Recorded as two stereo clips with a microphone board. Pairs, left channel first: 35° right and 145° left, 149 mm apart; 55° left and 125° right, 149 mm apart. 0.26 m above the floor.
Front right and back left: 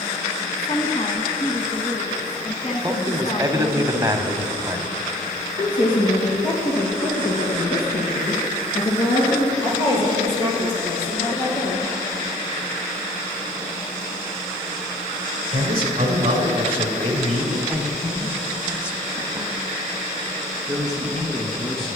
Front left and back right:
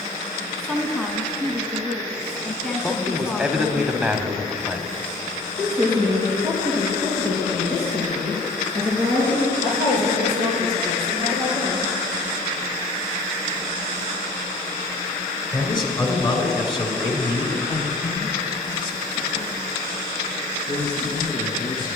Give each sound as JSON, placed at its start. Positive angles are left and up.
{"t": 0.6, "sound": "a woman speaking", "azimuth_deg": -30, "distance_m": 1.4}
{"t": 2.8, "sound": "a man speaking", "azimuth_deg": 160, "distance_m": 1.0}
{"t": 5.6, "sound": "a woman speaking", "azimuth_deg": -20, "distance_m": 3.5}
{"t": 9.6, "sound": "a woman speaking", "azimuth_deg": 20, "distance_m": 4.0}
{"t": 15.5, "sound": "a man speaking", "azimuth_deg": 110, "distance_m": 2.5}
{"t": 17.7, "sound": "a woman speaking", "azimuth_deg": 70, "distance_m": 1.2}
{"t": 20.7, "sound": "a man speaking", "azimuth_deg": 50, "distance_m": 3.0}